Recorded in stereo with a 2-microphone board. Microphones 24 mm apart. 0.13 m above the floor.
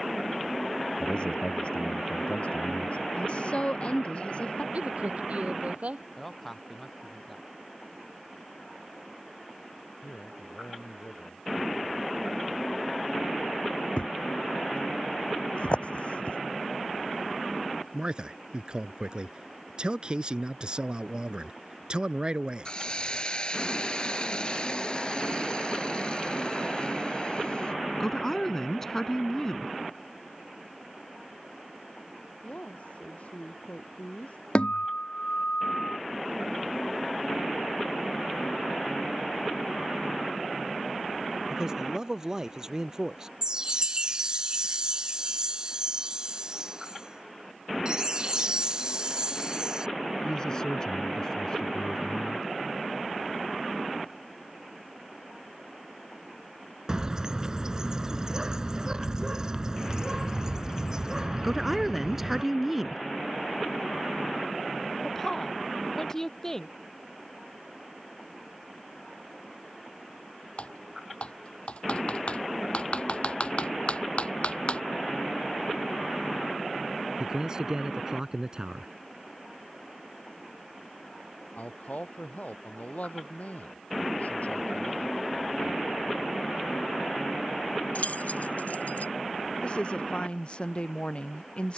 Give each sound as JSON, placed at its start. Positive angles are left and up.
{"t": 1.0, "sound": "a man speaking", "side_deg": 45}
{"t": 3.2, "sound": "a woman speaking", "side_deg": 50}
{"t": 4.7, "sound": "a woman speaking", "side_deg": -65}
{"t": 6.2, "sound": "a man speaking", "side_deg": 5}
{"t": 10.0, "sound": "a man speaking", "side_deg": 80}
{"t": 14.0, "sound": "a thud", "side_deg": 55}
{"t": 17.9, "sound": "a man speaking", "side_deg": -35}
{"t": 22.6, "sound": "a hiss", "side_deg": 40}
{"t": 28.0, "sound": "a woman speaking", "side_deg": 20}
{"t": 32.4, "sound": "a woman speaking", "side_deg": 60}
{"t": 34.5, "sound": "a guitar", "side_deg": 50}
{"t": 41.5, "sound": "a man speaking", "side_deg": -25}
{"t": 43.4, "sound": "a chime", "side_deg": -35}
{"t": 50.2, "sound": "a man speaking", "side_deg": 30}
{"t": 56.9, "sound": "a bird", "side_deg": -25}
{"t": 61.4, "sound": "a woman speaking", "side_deg": -10}
{"t": 65.0, "sound": "a woman speaking", "side_deg": 20}
{"t": 70.6, "sound": "typing on a keyboard", "side_deg": 50}
{"t": 77.2, "sound": "a man speaking", "side_deg": -30}
{"t": 81.6, "sound": "a man speaking", "side_deg": 75}
{"t": 88.0, "sound": "keys jangling", "side_deg": 75}
{"t": 89.6, "sound": "a woman speaking", "side_deg": 45}